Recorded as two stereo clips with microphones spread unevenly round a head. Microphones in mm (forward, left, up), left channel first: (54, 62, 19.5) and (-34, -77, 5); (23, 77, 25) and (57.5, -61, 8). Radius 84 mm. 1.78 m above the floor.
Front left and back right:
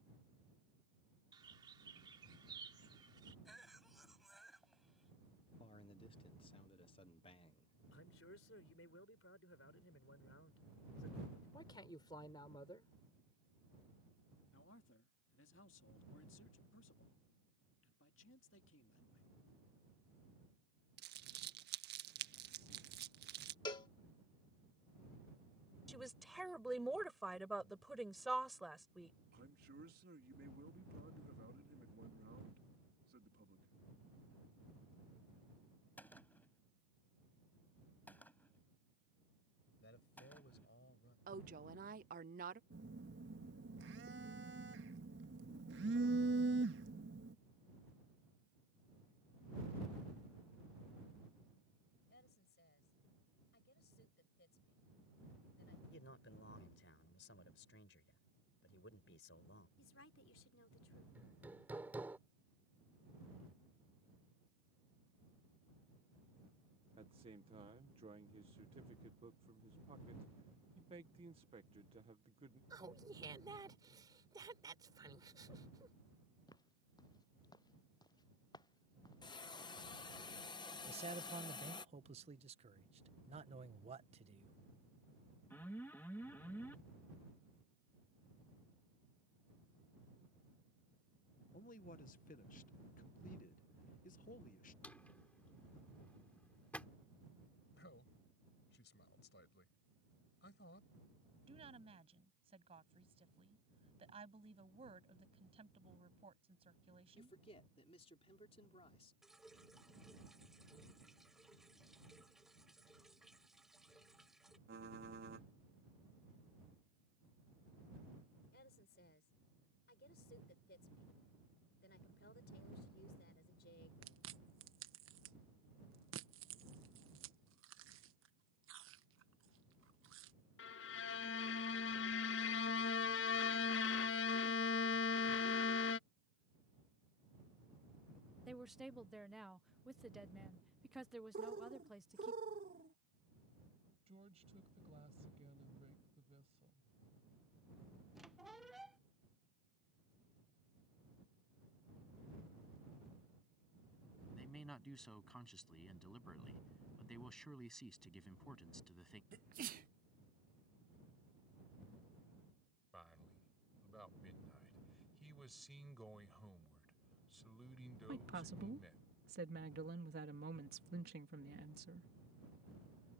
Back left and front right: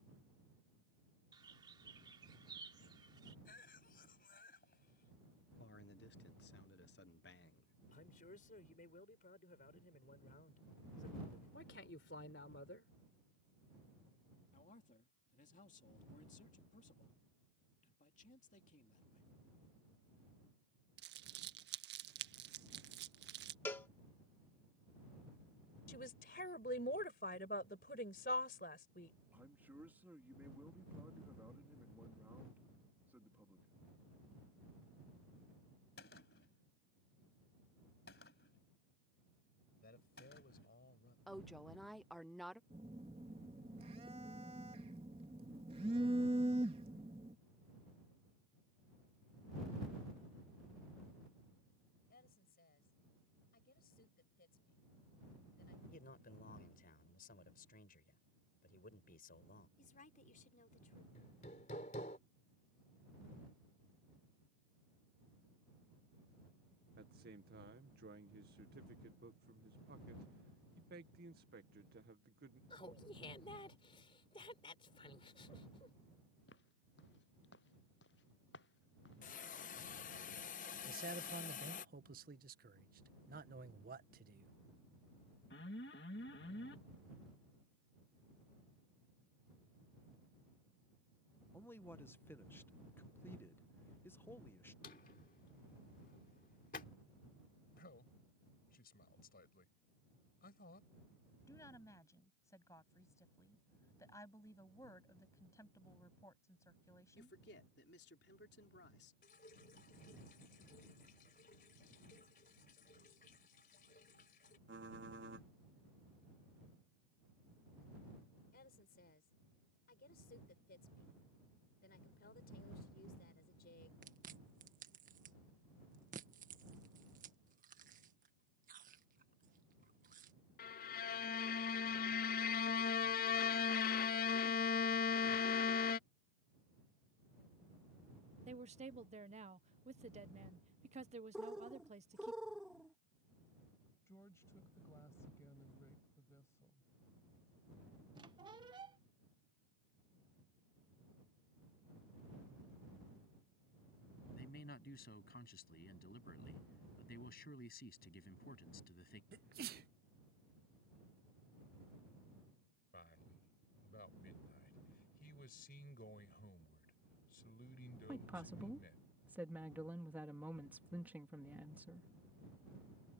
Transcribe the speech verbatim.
Far in the distance sounded a sudden bang. I'm sure, sir. You may well be proud to have outed him in one round. So, why can't you fly now, Mother? Now Arthur and his household were in search of Percival, and by chance they came that way. She was terribly mortified about the pudding sauce last week. I'm sure, sir. You may well be proud to have outed him in one round, said the public. That affair was all run. Ojo and I are not. A- Edison says, I get a suit that fits me. Then I. He had not been long in town and was somewhat of a stranger yet, but he wouldn't be so long. He's right that you should know the truth. At the same time, drawing his certificate book from his pocket, he begged the inspector to have the good... Oh, yeah, that... that that's funny. I sat upon the bench, hopelessly discouraged, not knowing what to do. Only what is finished, completed, is wholly assured. Well, she smiled slightly. I thought... Do not imagine, said Godfrey stiffly, that I believe a word of the contemptible reports in circulation. You forget that Mister Pemberton Bryce... Edison says, I get a suit that fits me. Then I compel the tailors to use that as a jig. They were stabled there now, with the dead man, because there was no other place to keep... George took the glass again and raked the vessel. They may not do so consciously and deliberately, but they will surely cease to give importance to the thing. Finally, about midnight, he was seen going homeward, saluting those Quite possible, he met. Said Magdalen without a moment's flinching from the answer.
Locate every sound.
1.3 s a bird: 100° right
3.5 s a cough: 150° left
5.6 s a man speaking: 115° left
7.9 s a man speaking: 75° left
11.5 s a man speaking: 125° left
14.5 s a man speaking: 70° left
21.0 s crumpling: 95° right
23.6 s a cowbell: 60° left
25.9 s a woman speaking: 145° left
29.3 s a man speaking: 160° right
36.0 s a gunshot: 135° left
39.8 s a man speaking: 90° left
41.3 s a woman speaking: 165° right
42.7 s a phone buzzing: 135° right
52.1 s a woman speaking: 90° left
55.9 s a man speaking: 85° left
59.8 s a woman speaking: 75° left
61.1 s hammering: 155° left
67.0 s a man speaking: 65° right
72.7 s laughter: 165° left
76.5 s footsteps: 125° left
79.2 s a hiss: 115° left
80.8 s a man speaking: 75° right
85.5 s an alarm: 135° left
91.5 s a man speaking: 35° left
94.8 s a drawer: 135° left
97.7 s a man speaking: 85° left
101.5 s a woman speaking: straight behind
107.2 s a man speaking: 115° left
109.2 s dripping: 150° left
114.7 s typing on a keyboard: 90° right
118.5 s a woman speaking: 90° left
124.0 s chewing: 125° right
130.6 s a violin: 80° left
138.5 s a woman speaking: 35° right
141.3 s a bird: 165° right
144.1 s a woman speaking: straight behind
148.2 s a squeak: 30° right
154.3 s a man speaking: 145° left
159.3 s a sneeze: 90° right
162.9 s a man speaking: 145° left
168.1 s a woman speaking: 160° right